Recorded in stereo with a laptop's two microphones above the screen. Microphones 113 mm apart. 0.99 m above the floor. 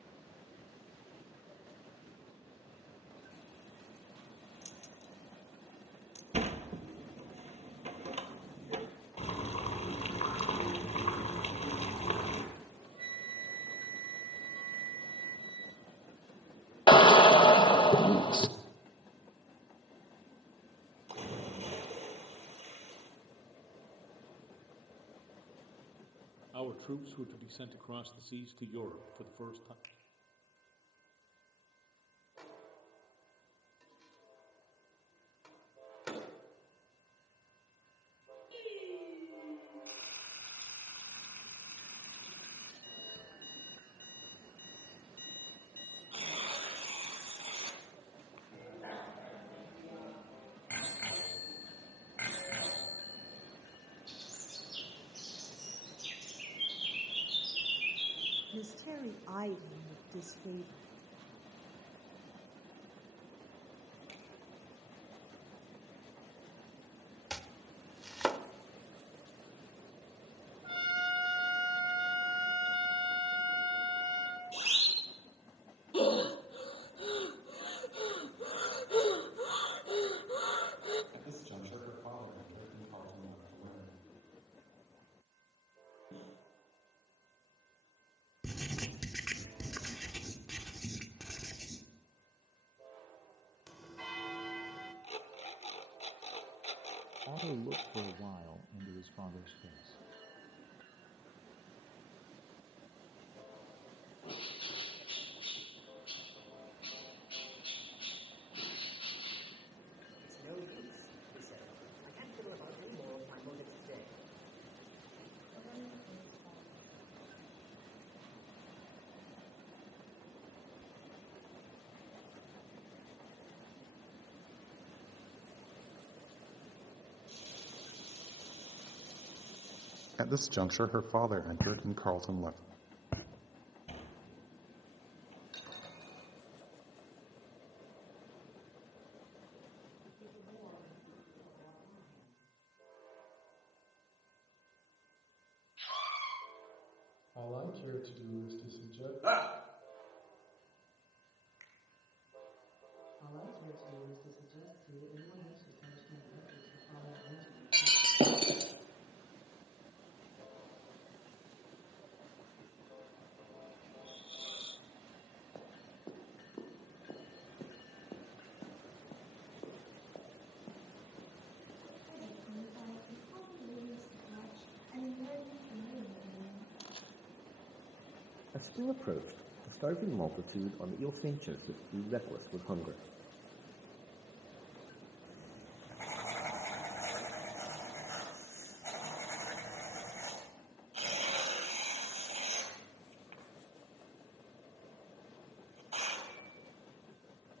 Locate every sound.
4.6 s keys jangling: 75° left (ahead or behind), 1.3 m
6.3 s a sliding door: 80° right, 1.1 m
9.2 s boiling: 85° left, 2.5 m
12.5 s a flute: 60° left (ahead or behind), 1.1 m
16.9 s a drill: 45° left (ahead or behind), 0.7 m
21.1 s a splash: 80° right, 4.5 m
26.5 s a man speaking: 50° right (ahead or behind), 1.0 m
29.8 s a finger snap: 35° left (ahead or behind), 1.9 m
32.4 s a microwave: 5° right (ahead or behind), 3.5 m
38.5 s singing: 55° left (ahead or behind), 7 m
39.9 s frying: 15° left (ahead or behind), 2.5 m
42.8 s an alarm clock: 20° left (ahead or behind), 5 m
46.1 s tearing paper: 65° right (ahead or behind), 2.5 m
48.5 s a bicycle bell: 15° left (ahead or behind), 4 m
54.1 s a bird: 5° right (ahead or behind), 4.5 m
58.5 s a woman speaking: 25° right (ahead or behind), 0.8 m
64.1 s a finger snap: 70° left (ahead or behind), 4 m
67.3 s chopping: centre (ahead or behind), 1.0 m
70.6 s a trumpet: 45° right (ahead or behind), 4 m
74.5 s a siren: 80° left, 5 m
75.9 s breathing: 55° left (ahead or behind), 0.5 m
81.1 s a man speaking: 75° right (ahead or behind), 5 m
86.1 s a snare drum: 75° left (ahead or behind), 3.5 m
88.4 s writing: centre (ahead or behind), 2 m
93.7 s a bell: 5° left (ahead or behind), 3 m
95.0 s an alarm clock: 75° left (ahead or behind), 1.3 m
97.3 s a man speaking: 50° right (ahead or behind), 0.5 m
104.2 s a bird: 55° left (ahead or behind), 0.6 m
110.2 s a man speaking: 30° right (ahead or behind), 3.5 m
115.5 s a woman speaking: 20° left (ahead or behind), 6 m
120.8 s whispering: 10° right (ahead or behind), 0.5 m
127.3 s frying: 65° left (ahead or behind), 8 m
130.2 s a man speaking: 40° right (ahead or behind), 0.6 m
131.6 s a pop: 20° left (ahead or behind), 0.6 m
133.9 s a sliding door: 80° left, 2.5 m
135.5 s dishes clattering: 40° left (ahead or behind), 8 m
140.2 s a woman speaking: 85° left, 7 m
145.8 s a scream: 55° left (ahead or behind), 9 m
147.3 s a man speaking: 50° left (ahead or behind), 5.5 m
149.2 s a shout: 25° right (ahead or behind), 2.5 m
151.6 s a finger snap: 35° right (ahead or behind), 2.5 m
153.2 s a man speaking: 40° left (ahead or behind), 7.5 m
157.7 s breaking glass: 55° right (ahead or behind), 1.8 m
164.1 s a hiss: 60° left (ahead or behind), 1.1 m
165.6 s footsteps: 35° left (ahead or behind), 3 m; by 171.7 s 70° left (ahead or behind), 4 m
171.8 s a woman speaking: 15° right (ahead or behind), 7 m
176.8 s crushing: 60° left (ahead or behind), 2 m
178.5 s a man speaking: 20° right (ahead or behind), 0.6 m
185.2 s writing: 25° left (ahead or behind), 4 m
190.9 s tearing paper: 80° right, 3.5 m
196.3 s a piano: 15° left (ahead or behind), 7 m